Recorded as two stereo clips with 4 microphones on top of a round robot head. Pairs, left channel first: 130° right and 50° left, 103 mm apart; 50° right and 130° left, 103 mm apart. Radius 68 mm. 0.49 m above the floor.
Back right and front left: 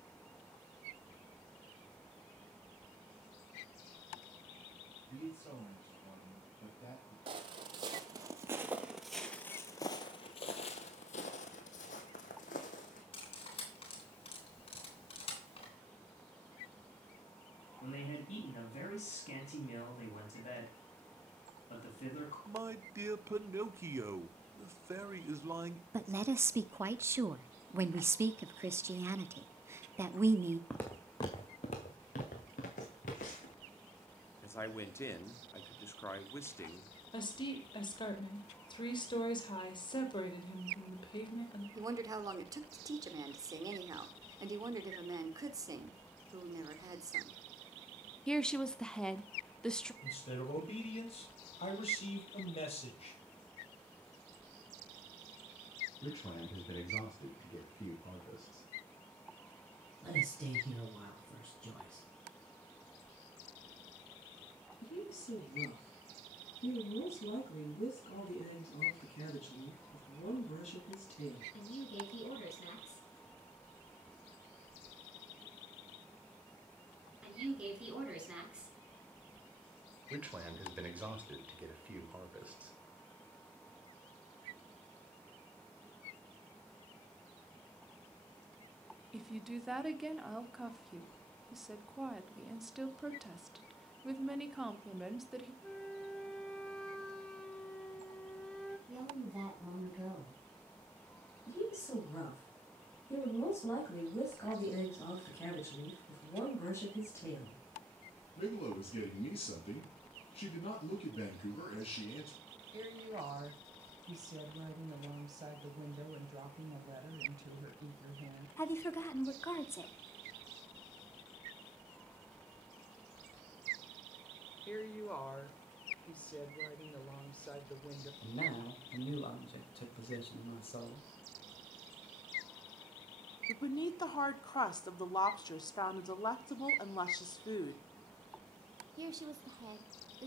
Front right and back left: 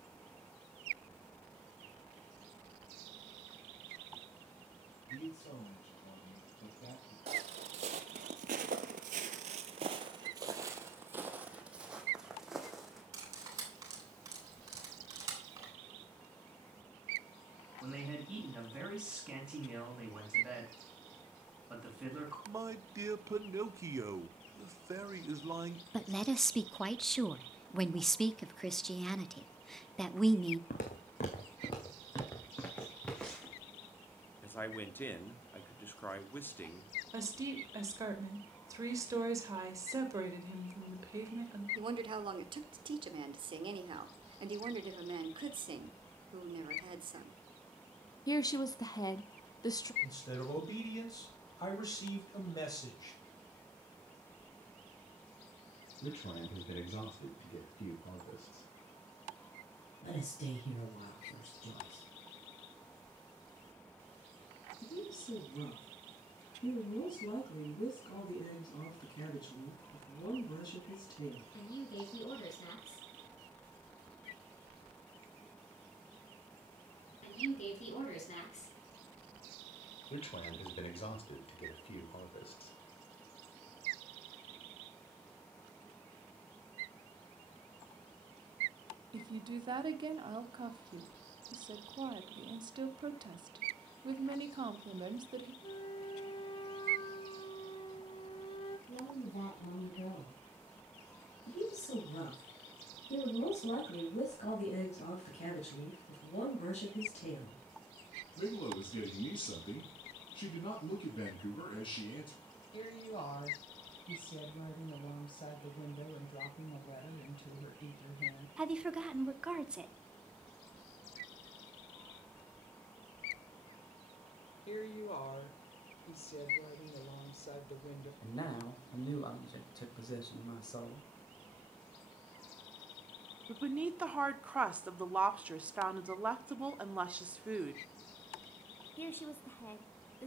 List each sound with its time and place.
5.1 s a man speaking: 65° right, 3.5 m
7.3 s footsteps: 95° left, 1.5 m; by 13.0 s 140° right, 2.5 m
13.1 s cutlery clinking: 170° right, 3.5 m
17.8 s a man speaking: 145° right, 4 m
22.5 s a man speaking: 95° left, 0.9 m
25.9 s a woman speaking: 35° left, 0.7 m
30.7 s footsteps: 50° right, 1.7 m; by 33.5 s 135° right, 4.5 m
34.4 s a man speaking: 100° right, 1.2 m
37.1 s a woman speaking: 170° right, 2.5 m
41.8 s a woman speaking: 100° left, 1.3 m
48.3 s a woman speaking: 55° right, 1.0 m
50.0 s a man speaking: 105° right, 3.5 m
56.0 s a man speaking: 70° right, 4.5 m
60.0 s a man speaking: 45° right, 5 m
64.8 s a woman speaking: 105° right, 6.5 m
71.5 s a woman speaking: 105° right, 6.5 m
77.2 s a woman speaking: 30° right, 6.5 m
80.1 s a man speaking: 25° right, 2.5 m
89.1 s a woman speaking: 135° left, 1.3 m
95.6 s a flute: 50° right, 1.3 m
98.9 s a woman speaking: 35° right, 3.5 m
101.5 s a woman speaking: 65° right, 4 m
108.4 s a man speaking: 95° right, 6 m
112.7 s a woman speaking: 5° right, 3.5 m
118.6 s a woman speaking: 160° right, 1.2 m
124.7 s a woman speaking: 55° right, 1.9 m
128.2 s a man speaking: 100° right, 2.5 m
133.5 s a woman speaking: 155° right, 1.1 m
139.0 s a woman speaking: 15° left, 1.1 m